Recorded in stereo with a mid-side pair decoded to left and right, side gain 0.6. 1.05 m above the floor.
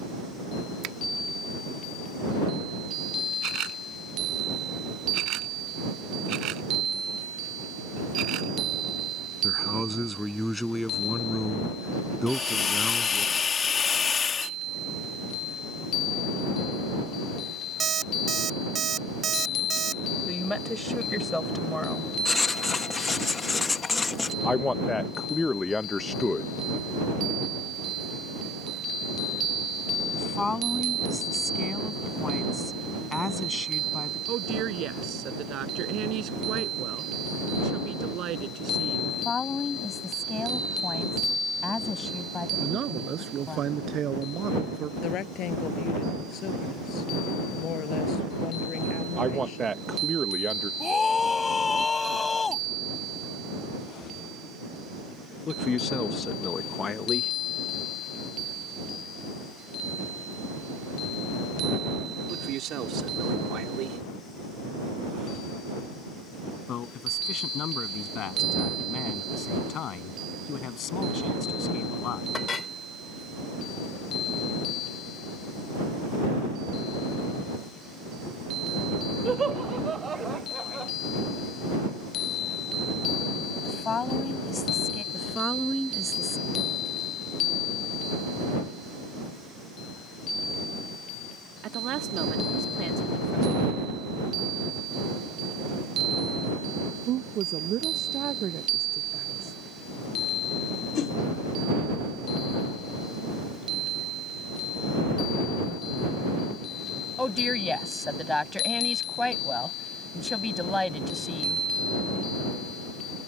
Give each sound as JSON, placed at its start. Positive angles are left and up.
{"t": 0.8, "sound": "a finger snap", "azimuth_deg": -65}
{"t": 3.4, "sound": "a camera shutter", "azimuth_deg": -65}
{"t": 9.4, "sound": "a man speaking", "azimuth_deg": 5}
{"t": 12.3, "sound": "a hiss", "azimuth_deg": 35}
{"t": 17.8, "sound": "an alarm clock", "azimuth_deg": -35}
{"t": 20.3, "sound": "a woman speaking", "azimuth_deg": 10}
{"t": 22.2, "sound": "writing", "azimuth_deg": 25}
{"t": 24.4, "sound": "a man speaking", "azimuth_deg": 20}
{"t": 30.1, "sound": "a woman speaking", "azimuth_deg": 20}
{"t": 34.3, "sound": "a woman speaking", "azimuth_deg": -55}
{"t": 39.0, "sound": "a woman speaking", "azimuth_deg": 25}
{"t": 42.6, "sound": "a man speaking", "azimuth_deg": -45}
{"t": 45.0, "sound": "a woman speaking", "azimuth_deg": 55}
{"t": 49.2, "sound": "a man speaking", "azimuth_deg": -25}
{"t": 50.8, "sound": "a scream", "azimuth_deg": 25}
{"t": 55.5, "sound": "a man speaking", "azimuth_deg": 35}
{"t": 62.3, "sound": "a man speaking", "azimuth_deg": -60}
{"t": 66.7, "sound": "a man speaking", "azimuth_deg": 55}
{"t": 72.3, "sound": "a clink", "azimuth_deg": 35}
{"t": 79.2, "sound": "laughter", "azimuth_deg": -30}
{"t": 83.6, "sound": "a woman speaking", "azimuth_deg": 30}
{"t": 85.1, "sound": "a woman speaking", "azimuth_deg": 0}
{"t": 91.6, "sound": "a woman speaking", "azimuth_deg": -60}
{"t": 97.1, "sound": "a woman speaking", "azimuth_deg": -55}
{"t": 101.0, "sound": "a whoosh", "azimuth_deg": 50}
{"t": 107.2, "sound": "a woman speaking", "azimuth_deg": 15}